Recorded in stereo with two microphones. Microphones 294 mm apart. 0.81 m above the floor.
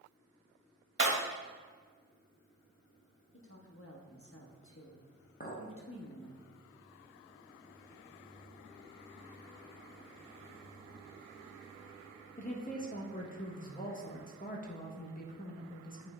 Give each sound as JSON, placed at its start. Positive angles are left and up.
{"t": 1.0, "sound": "breaking glass", "side_deg": -70, "distance_m": 1.2}
{"t": 3.3, "sound": "a woman speaking", "side_deg": 45, "distance_m": 1.1}
{"t": 5.4, "sound": "a clink", "side_deg": 30, "distance_m": 0.8}
{"t": 12.4, "sound": "a woman speaking", "side_deg": 30, "distance_m": 0.9}